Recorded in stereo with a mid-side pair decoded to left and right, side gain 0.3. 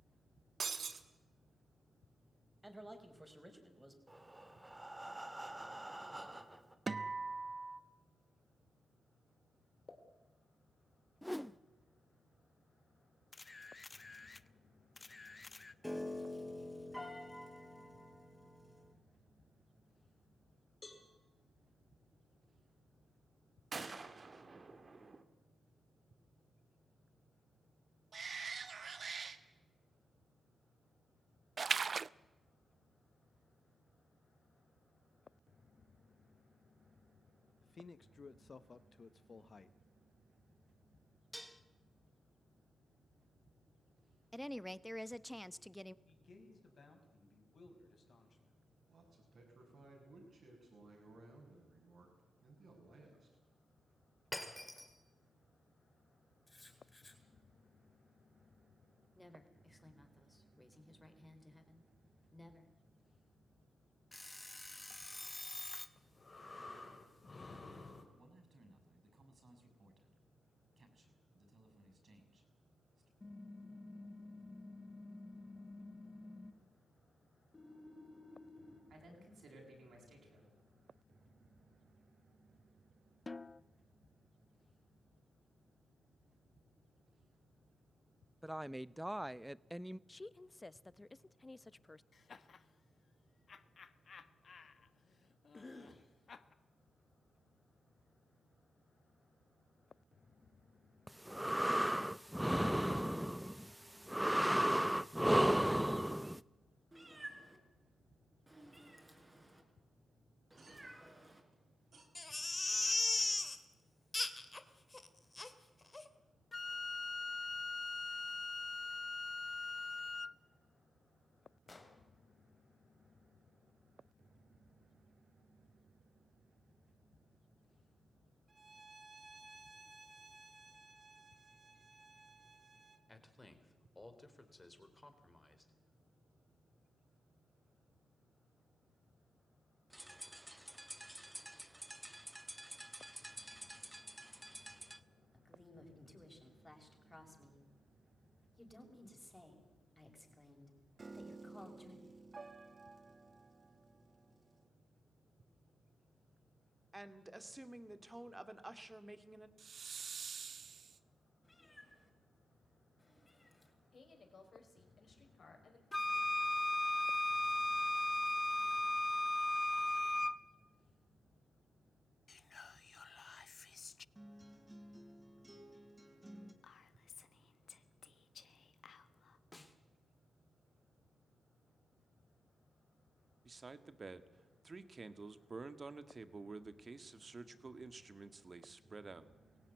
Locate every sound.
0.6 s breaking glass: 60° right, 1.7 m
2.6 s a man speaking: 10° right, 5 m
4.1 s breathing: 15° right, 2.5 m
6.9 s a guitar: 35° right, 1.1 m
9.9 s a pop: 45° left, 3 m
11.2 s a whoosh: 5° left, 0.7 m
13.3 s a camera shutter: 40° left, 0.8 m
15.8 s a piano: 5° left, 5.5 m
20.8 s a cowbell: 35° left, 7 m
23.7 s a gunshot: 40° right, 2 m
28.1 s a shout: 55° right, 2.0 m
31.6 s a splash: 50° right, 0.5 m
37.6 s a man speaking: 50° left, 1.0 m
41.3 s dishes clattering: 5° left, 1.9 m
44.3 s a woman speaking: 5° left, 0.9 m
46.0 s a man speaking: 60° left, 5.5 m
48.9 s a man speaking: 65° right, 6 m
54.3 s breaking glass: 5° left, 6 m
56.5 s writing: 25° left, 8 m
59.1 s a woman speaking: 15° left, 4 m
64.1 s an alarm clock: 20° left, 1.6 m
66.0 s breathing: 45° left, 5 m
68.1 s a man speaking: 50° right, 6.5 m
73.2 s typing on a keyboard: 25° left, 7 m
78.9 s a man speaking: 65° right, 7.5 m
83.3 s a snare drum: 35° left, 0.6 m
88.4 s a woman speaking: 5° right, 0.6 m
90.1 s a woman speaking: 25° left, 0.8 m
92.1 s laughter: 60° left, 1.2 m
95.5 s a cough: 30° left, 2.5 m
101.1 s breathing: 5° right, 0.6 m
106.9 s a cat meowing: 20° right, 4.5 m
110.6 s a cough: 60° right, 5.5 m
112.2 s a baby crying: 30° left, 2 m
116.5 s a flute: 40° left, 0.6 m
121.7 s an explosion: 35° left, 3.5 m
128.5 s a violin: 35° right, 2.5 m
133.1 s a man speaking: 25° left, 4 m
139.9 s a bird: 5° right, 1.0 m
145.3 s a woman speaking: 15° left, 6.5 m
151.0 s a piano: 40° right, 1.6 m
156.9 s a woman speaking: 15° right, 2.5 m
159.6 s a hiss: 60° right, 1.2 m
161.4 s a cat meowing: 30° left, 7.5 m
163.9 s a woman speaking: 55° left, 5 m
165.9 s a flute: 20° left, 1.0 m
172.3 s whispering: 50° left, 0.5 m
174.2 s a guitar: 15° right, 5 m
176.6 s whispering: 70° left, 1.3 m
179.5 s a snare drum: 25° left, 2.5 m
183.4 s a man speaking: 40° right, 1.7 m